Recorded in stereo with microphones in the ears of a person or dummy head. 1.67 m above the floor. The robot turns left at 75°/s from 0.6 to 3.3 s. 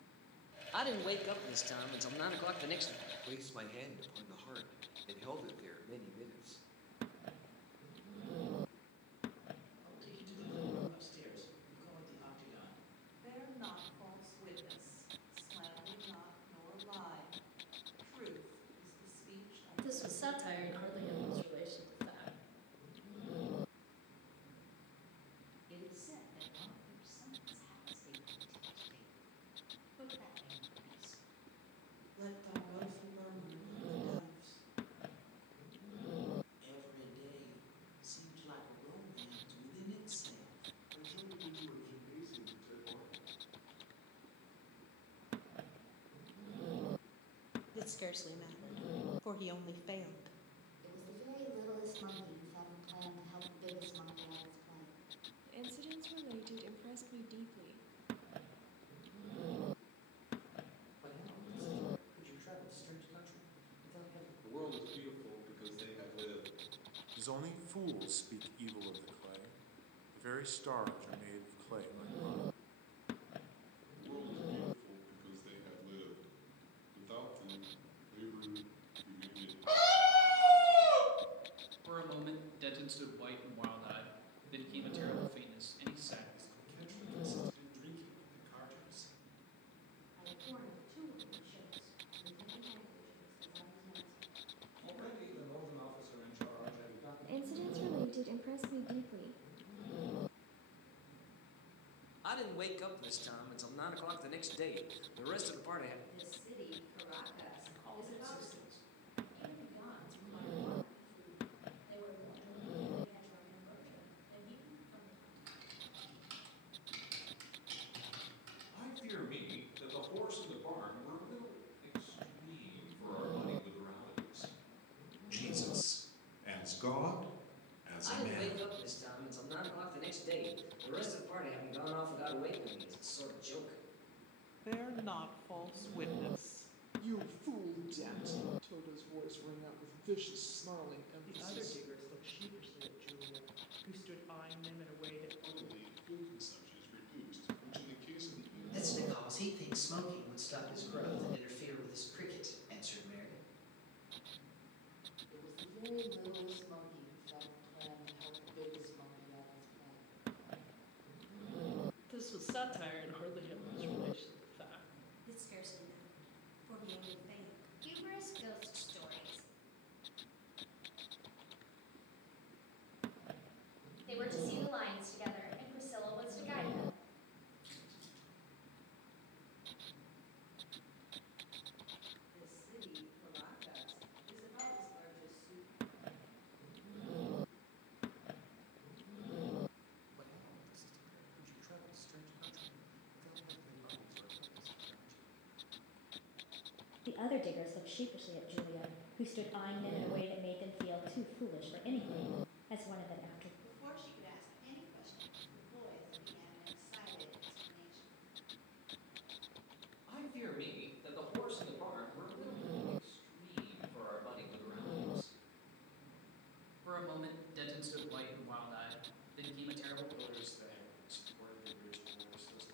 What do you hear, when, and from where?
0.7 s a man speaking: 175° right, 0.7 m; by 3.0 s 15° left, 0.7 m
3.1 s a man speaking: 15° left (ahead or behind), 1.0 m; by 6.6 s centre (ahead or behind), 1.0 m
9.8 s a man speaking: 55° left (ahead or behind), 4 m
13.2 s a woman speaking: 5° right (ahead or behind), 2.5 m
19.8 s a woman speaking: 65° right (ahead or behind), 1.4 m
25.7 s a woman speaking: 5° right (ahead or behind), 1.3 m
32.2 s a woman speaking: 75° right (ahead or behind), 2.5 m
36.6 s a woman speaking: 80° left, 2 m
40.9 s a man speaking: 80° left, 4 m
47.7 s a woman speaking: 20° left (ahead or behind), 0.7 m
50.8 s a woman speaking: 80° right, 2.5 m
55.5 s a woman speaking: 40° right (ahead or behind), 0.6 m
61.0 s a man speaking: 30° left (ahead or behind), 1.8 m
64.4 s a man speaking: 5° left (ahead or behind), 2.5 m
67.2 s a man speaking: 65° right (ahead or behind), 0.7 m
74.0 s a man speaking: 45° right (ahead or behind), 1.6 m
79.7 s a scream: 20° left (ahead or behind), 2.5 m
81.9 s a man speaking: 55° right (ahead or behind), 1.5 m
86.3 s a man speaking: 80° right, 2 m
90.2 s a woman speaking: 10° right (ahead or behind), 2.5 m
94.8 s a man speaking: 90° left, 5 m
97.2 s a woman speaking: 55° right (ahead or behind), 0.5 m
102.2 s a man speaking: 65° left (ahead or behind), 0.9 m
106.0 s a woman speaking: 80° left, 2.5 m
107.6 s a woman speaking: 5° left (ahead or behind), 2.5 m
109.3 s a woman speaking: 85° left, 4.5 m
115.4 s typing on a keyboard: 75° right (ahead or behind), 2 m
118.7 s a man speaking: 55° left (ahead or behind), 2.5 m
125.3 s a man speaking: 45° left (ahead or behind), 1.1 m
128.0 s a man speaking: 50° left (ahead or behind), 3.5 m
134.7 s a woman speaking: 10° left (ahead or behind), 0.8 m
137.0 s a woman speaking: 40° right (ahead or behind), 0.5 m
141.3 s a woman speaking: 5° left (ahead or behind), 0.9 m
145.4 s a man speaking: 40° left (ahead or behind), 1.9 m
148.7 s a man speaking: 65° left (ahead or behind), 5 m
155.3 s a woman speaking: 70° left (ahead or behind), 3 m
162.1 s a woman speaking: 5° left (ahead or behind), 1.3 m
165.2 s a woman speaking: 60° right (ahead or behind), 2 m
167.8 s a woman speaking: 40° left (ahead or behind), 1.7 m
174.1 s a woman speaking: 15° left (ahead or behind), 3.5 m
177.6 s a crack: 30° left (ahead or behind), 4 m
182.3 s a woman speaking: 35° left (ahead or behind), 4 m
184.6 s a doorbell: 80° left, 1.3 m
190.2 s a man speaking: 75° right (ahead or behind), 1.4 m
197.1 s a woman speaking: 35° left (ahead or behind), 0.6 m
203.6 s a woman speaking: 55° left (ahead or behind), 4.5 m
210.1 s a man speaking: 25° left (ahead or behind), 3 m
216.8 s a man speaking: 70° right (ahead or behind), 2.0 m
220.2 s a man speaking: 55° left (ahead or behind), 2 m